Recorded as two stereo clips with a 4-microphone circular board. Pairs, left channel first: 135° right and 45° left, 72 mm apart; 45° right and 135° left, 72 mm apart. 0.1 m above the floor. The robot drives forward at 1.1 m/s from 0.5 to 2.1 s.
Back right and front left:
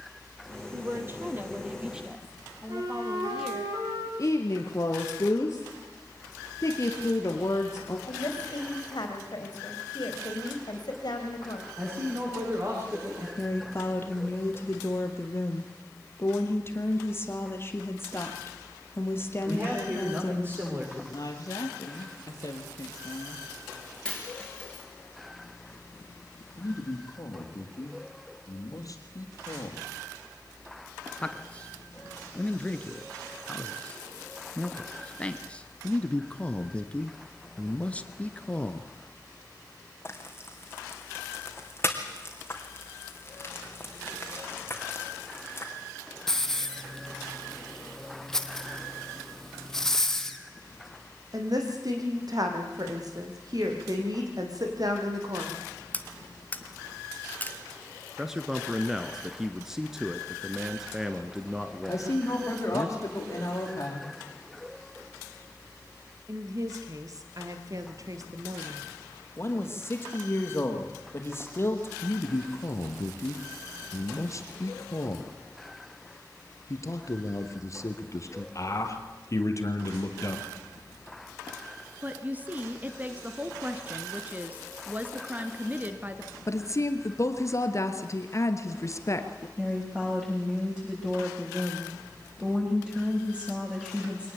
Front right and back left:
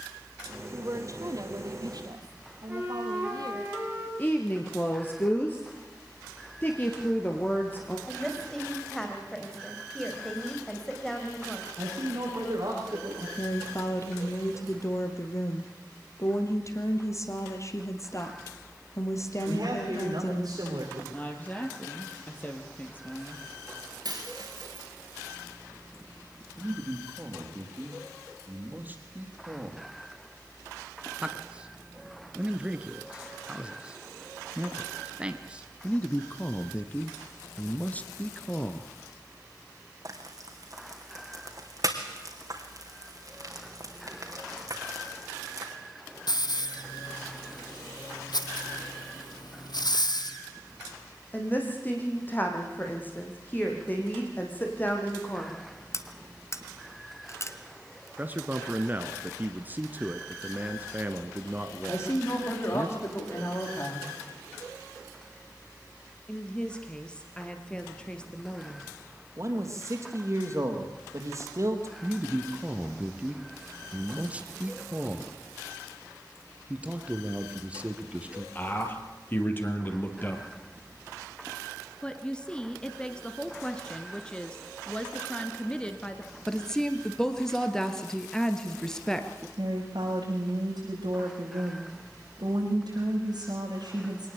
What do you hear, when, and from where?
0.7 s a woman speaking: 90° left, 2.5 m; by 3.7 s 125° left, 3 m
2.7 s a flute: 65° left, 7 m
4.2 s a woman speaking: 105° right, 2.0 m
8.1 s a woman speaking: 130° right, 4 m
11.8 s a man speaking: 95° left, 8 m
13.4 s a woman speaking: 85° right, 2.5 m
19.4 s a man speaking: 105° left, 8.5 m
21.1 s a woman speaking: 110° right, 2.5 m
24.1 s a dropped coin: 150° left, 4 m
26.6 s a man speaking: 165° right, 3.5 m
31.2 s a man speaking: 175° right, 1.1 m
35.8 s a man speaking: 85° right, 1.3 m
40.0 s frying: 170° left, 3 m
46.3 s a hiss: 50° right, 1.4 m
51.3 s a woman speaking: 15° left, 4.5 m
55.9 s cutlery clinking: 75° right, 1.3 m
58.2 s a man speaking: 120° left, 1.1 m
61.9 s a man speaking: 90° right, 6.5 m
66.3 s a woman speaking: 25° left, 2 m
69.4 s a man speaking: 175° left, 3.5 m
72.0 s a man speaking: 160° right, 2 m
78.5 s a man speaking: 100° right, 3 m
82.0 s a woman speaking: 15° left, 1.2 m
86.5 s a woman speaking: 125° right, 1.8 m
89.6 s a woman speaking: 120° left, 8 m